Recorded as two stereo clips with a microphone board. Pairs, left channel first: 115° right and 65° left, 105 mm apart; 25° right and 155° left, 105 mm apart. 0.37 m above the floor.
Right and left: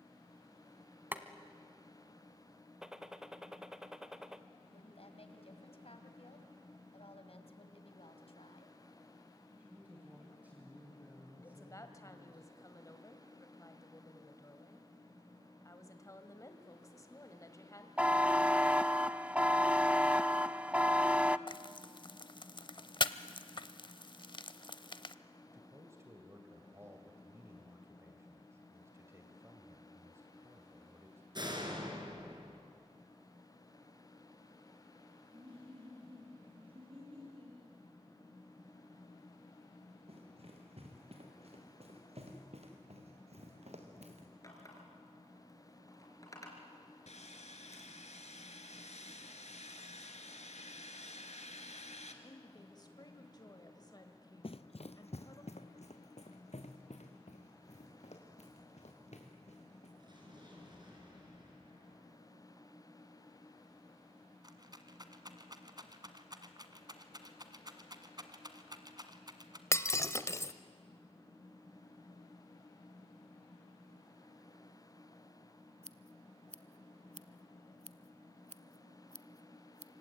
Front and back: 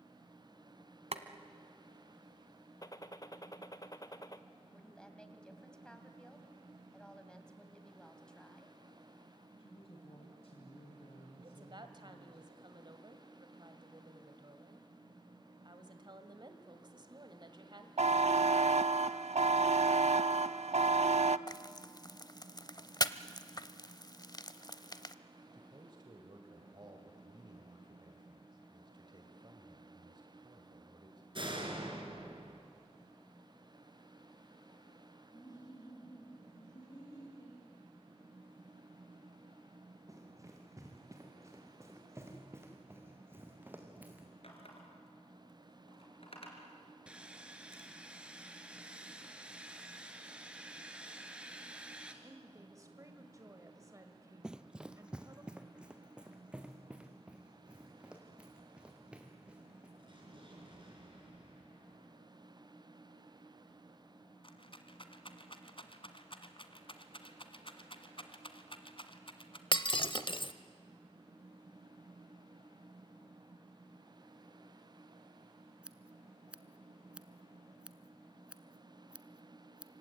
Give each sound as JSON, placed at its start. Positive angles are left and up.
{"t": 1.1, "sound": "boiling", "azimuth_deg": 140, "distance_m": 1.3}
{"t": 2.8, "sound": "a gunshot", "azimuth_deg": -15, "distance_m": 0.9}
{"t": 4.7, "sound": "a woman speaking", "azimuth_deg": -105, "distance_m": 2.5}
{"t": 9.6, "sound": "a woman speaking", "azimuth_deg": -5, "distance_m": 2.5}
{"t": 11.4, "sound": "a woman speaking", "azimuth_deg": -165, "distance_m": 2.0}
{"t": 18.0, "sound": "a buzzer", "azimuth_deg": 145, "distance_m": 0.5}
{"t": 21.5, "sound": "frying", "azimuth_deg": -70, "distance_m": 0.7}
{"t": 25.5, "sound": "a man speaking", "azimuth_deg": 125, "distance_m": 2.0}
{"t": 31.4, "sound": "a door slam", "azimuth_deg": 115, "distance_m": 3.0}
{"t": 35.3, "sound": "laughter", "azimuth_deg": 30, "distance_m": 9.0}
{"t": 40.1, "sound": "running footsteps", "azimuth_deg": 95, "distance_m": 5.5}
{"t": 44.4, "sound": "a running tap", "azimuth_deg": -55, "distance_m": 3.5}
{"t": 47.1, "sound": "sawing", "azimuth_deg": -120, "distance_m": 2.0}
{"t": 52.2, "sound": "a woman speaking", "azimuth_deg": -150, "distance_m": 1.6}
{"t": 54.4, "sound": "running footsteps", "azimuth_deg": -120, "distance_m": 0.5}
{"t": 60.0, "sound": "an explosion", "azimuth_deg": 115, "distance_m": 5.5}
{"t": 64.4, "sound": "a rattle", "azimuth_deg": 15, "distance_m": 1.5}
{"t": 69.7, "sound": "breaking glass", "azimuth_deg": -55, "distance_m": 0.8}
{"t": 75.8, "sound": "scissors", "azimuth_deg": 75, "distance_m": 0.7}